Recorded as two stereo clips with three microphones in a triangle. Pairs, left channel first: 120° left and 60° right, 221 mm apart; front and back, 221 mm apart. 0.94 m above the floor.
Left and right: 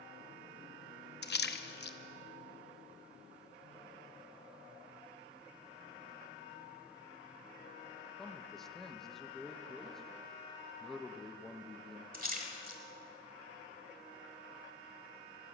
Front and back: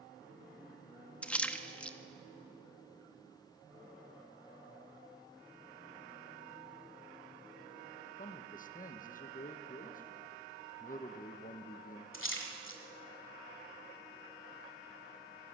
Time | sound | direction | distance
1.2 | a splash | 85° left | 0.6 m
8.2 | a man speaking | 30° left | 0.8 m
12.1 | a splash | 15° right | 1.5 m